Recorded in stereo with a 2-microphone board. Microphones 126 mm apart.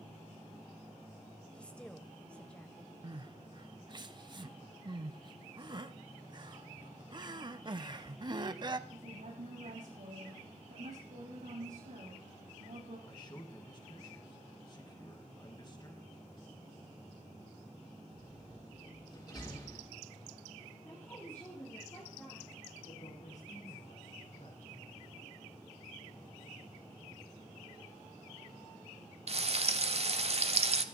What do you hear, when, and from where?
1.5 s a woman speaking: 10° left (ahead or behind), 1.0 m
3.0 s crying: 35° right (ahead or behind), 0.5 m
8.9 s a woman speaking: 75° right (ahead or behind), 9 m
13.1 s a man speaking: 35° left (ahead or behind), 1.7 m
18.2 s a door slam: 30° left (ahead or behind), 9 m
20.9 s a woman speaking: 20° left (ahead or behind), 4.5 m
22.9 s a woman speaking: 75° left (ahead or behind), 4.5 m
29.3 s frying: 50° right (ahead or behind), 0.6 m